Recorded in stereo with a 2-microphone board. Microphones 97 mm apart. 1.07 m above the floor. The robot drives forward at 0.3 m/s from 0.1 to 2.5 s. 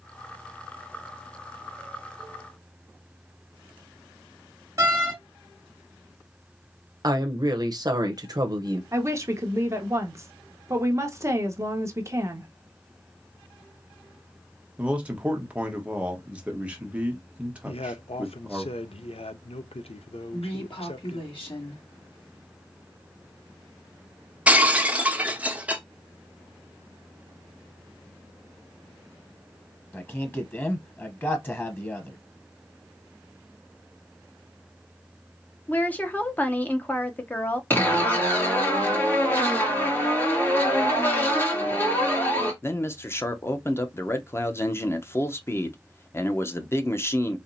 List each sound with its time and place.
4.8 s a door slam: 30° right (ahead or behind), 1.6 m
7.0 s a woman speaking: 40° right (ahead or behind), 0.6 m
8.9 s a woman speaking: 30° right (ahead or behind), 0.9 m
14.8 s a man speaking: 10° right (ahead or behind), 1.2 m
17.6 s a man speaking: 85° left, 0.6 m
20.3 s a woman speaking: 65° left (ahead or behind), 2 m
24.5 s breaking glass: 15° right (ahead or behind), 0.6 m
29.9 s a man speaking: 20° left (ahead or behind), 0.7 m
35.7 s a woman speaking: 20° left (ahead or behind), 0.7 m
37.7 s a zipper: 20° left (ahead or behind), 1.8 m
42.6 s a man speaking: 25° left (ahead or behind), 0.6 m